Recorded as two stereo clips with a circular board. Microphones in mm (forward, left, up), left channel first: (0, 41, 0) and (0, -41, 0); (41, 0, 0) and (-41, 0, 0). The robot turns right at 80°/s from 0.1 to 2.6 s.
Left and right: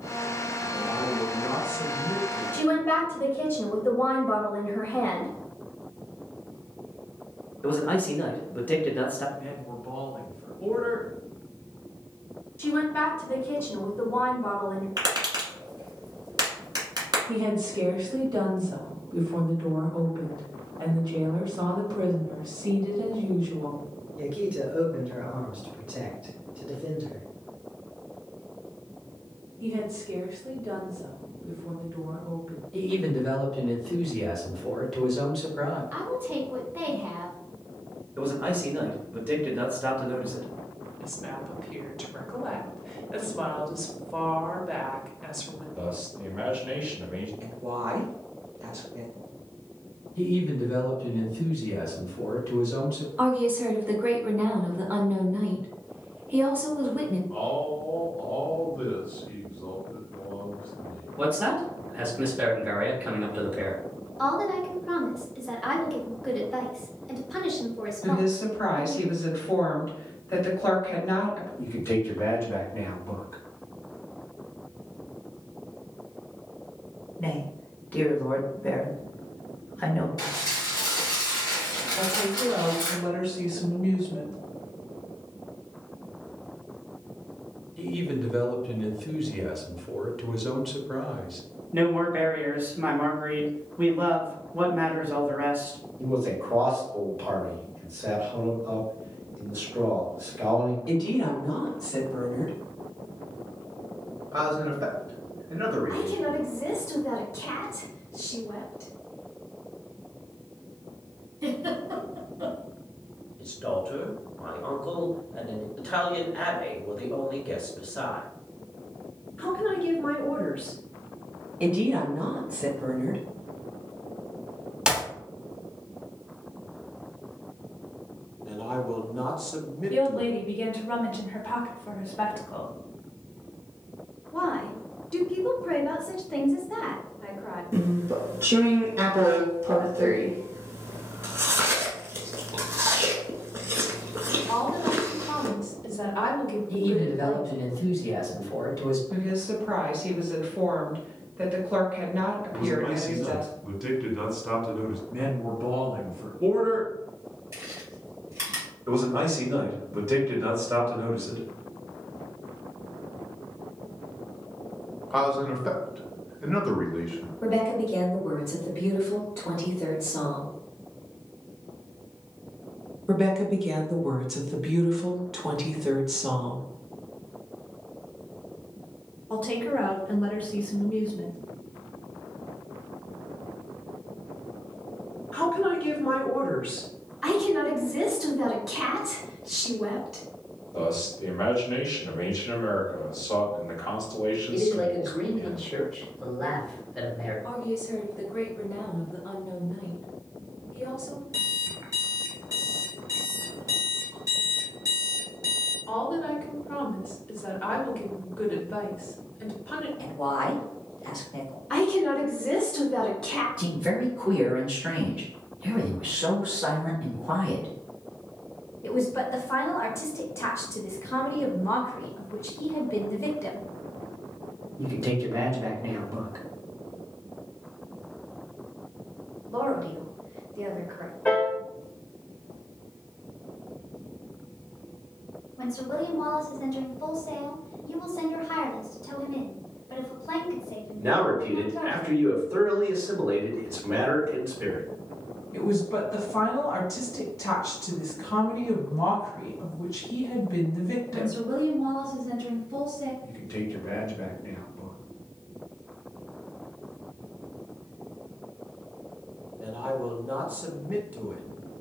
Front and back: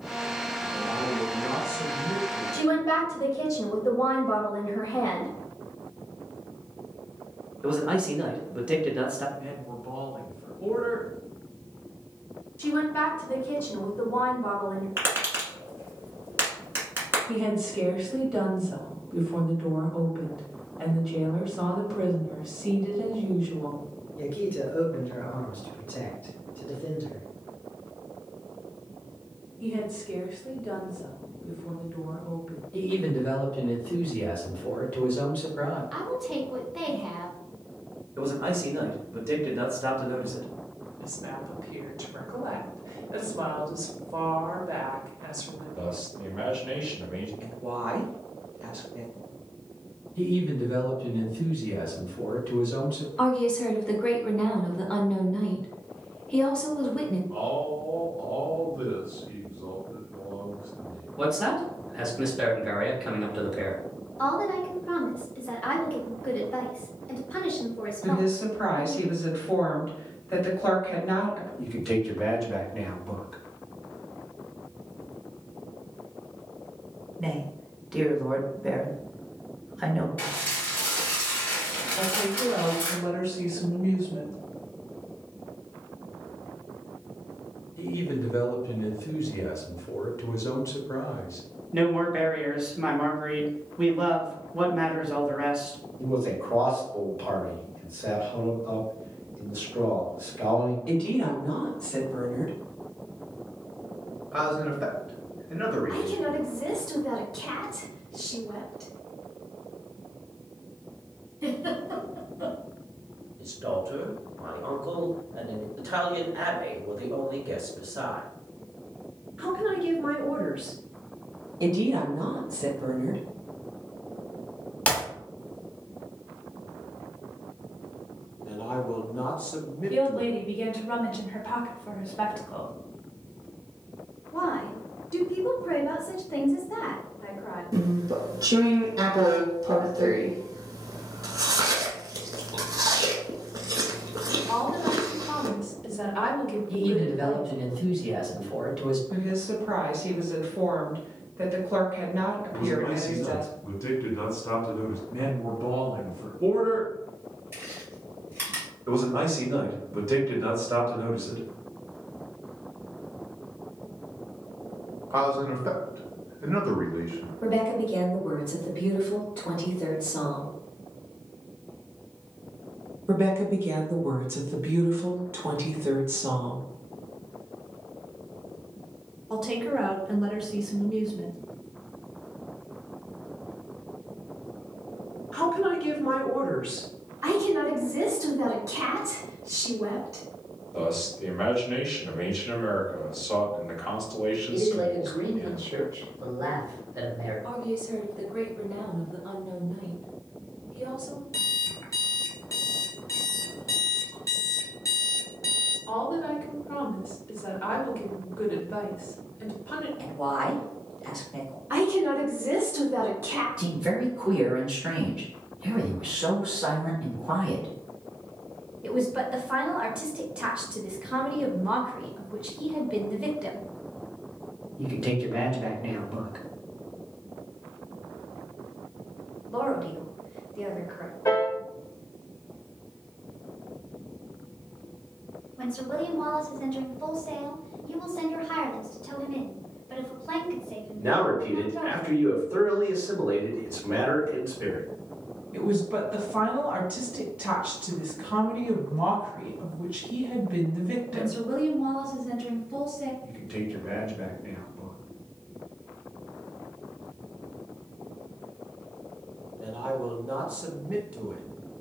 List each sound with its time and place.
0.7 s a man speaking: 45° right, 1.8 m; by 2.4 s 95° left, 1.8 m
2.5 s a woman speaking: 25° left, 1.3 m; by 5.3 s 30° left, 1.3 m
7.6 s a man speaking: 120° left, 0.8 m
9.3 s a man speaking: 135° left, 1.0 m
12.6 s a woman speaking: 45° left, 1.0 m
15.0 s tapping: 120° right, 1.2 m
17.3 s a woman speaking: 95° right, 1.6 m
24.2 s a man speaking: 35° right, 1.1 m
29.6 s a woman speaking: 90° right, 1.8 m
32.7 s a man speaking: 10° left, 1.3 m
35.9 s a woman speaking: 95° right, 0.8 m
38.2 s a man speaking: 145° right, 1.0 m
41.0 s a woman speaking: 175° left, 1.1 m
45.8 s a man speaking: 130° right, 1.0 m
47.4 s a woman speaking: 120° right, 1.0 m
50.1 s a man speaking: 60° left, 1.8 m
53.2 s a woman speaking: 60° right, 0.8 m
57.3 s a man speaking: 140° left, 1.0 m
61.2 s a man speaking: 110° right, 0.9 m
64.2 s a woman speaking: straight ahead, 1.1 m
68.0 s a woman speaking: 60° left, 1.8 m
71.6 s a man speaking: 85° left, 1.5 m
77.2 s a man speaking: 100° left, 0.9 m
80.2 s dishes clattering: 70° left, 1.7 m
82.0 s a woman speaking: 160° right, 1.7 m
87.8 s a man speaking: straight ahead, 0.9 m
91.7 s a man speaking: 110° right, 0.8 m
96.0 s a man speaking: 140° right, 1.6 m
100.9 s a woman speaking: 75° left, 1.8 m
104.3 s a man speaking: 100° right, 1.4 m
105.9 s a woman speaking: 85° left, 1.4 m
111.4 s a giggle: 130° right, 1.5 m
113.4 s a man speaking: 160° left, 1.2 m
119.4 s a woman speaking: 125° left, 0.8 m
121.6 s a woman speaking: 160° right, 1.5 m
124.9 s a clap: 30° right, 0.7 m
128.4 s a man speaking: 10° left, 0.8 m
129.9 s a woman speaking: 55° left, 1.0 m
134.3 s a woman speaking: 15° left, 1.0 m
137.7 s chewing: 145° right, 0.7 m
144.5 s a woman speaking: 90° left, 1.8 m
146.7 s a man speaking: 100° left, 1.9 m
149.1 s a woman speaking: 150° right, 1.0 m
152.5 s a man speaking: 5° right, 1.2 m
155.1 s a man speaking: 155° right, 1.8 m
157.5 s chewing: 130° right, 1.6 m
158.9 s a man speaking: 140° right, 1.7 m
165.1 s a man speaking: straight behind, 0.9 m
167.4 s a woman speaking: 60° left, 1.4 m
173.1 s a woman speaking: 175° right, 0.9 m
179.3 s a woman speaking: 105° left, 0.9 m
185.3 s a woman speaking: 55° left, 1.2 m
187.2 s a woman speaking: 175° right, 1.6 m
190.7 s a man speaking: 90° left, 1.4 m
194.5 s a man speaking: 175° left, 1.1 m
197.4 s a woman speaking: 115° left, 1.6 m
201.3 s an alarm clock: 50° right, 0.8 m
205.9 s a woman speaking: 45° left, 1.1 m
210.0 s a woman speaking: 85° left, 1.6 m
211.7 s a woman speaking: 155° left, 1.2 m
213.6 s a man speaking: 130° right, 1.0 m
218.8 s a woman speaking: 110° left, 1.0 m
224.8 s a man speaking: 105° right, 1.1 m
229.5 s a woman speaking: 90° right, 1.3 m
231.2 s a piano: 35° left, 1.2 m
235.6 s a woman speaking: 75° left, 1.6 m
241.0 s a man speaking: 135° right, 1.7 m
245.5 s a woman speaking: 110° left, 1.5 m
251.1 s a woman speaking: 85° right, 1.7 m
253.2 s a man speaking: 95° left, 1.8 m
259.6 s a man speaking: 130° right, 0.9 m